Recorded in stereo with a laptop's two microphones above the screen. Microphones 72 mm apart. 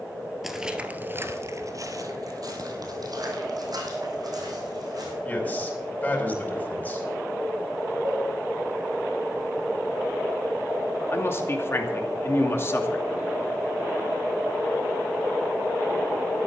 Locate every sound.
0.4 s footsteps: centre (ahead or behind), 1.4 m; by 5.1 s 65° right (ahead or behind), 4.5 m
5.2 s a man speaking: 25° left (ahead or behind), 5 m
8.1 s a cowbell: 30° right (ahead or behind), 4 m
11.1 s a man speaking: 35° left (ahead or behind), 2.5 m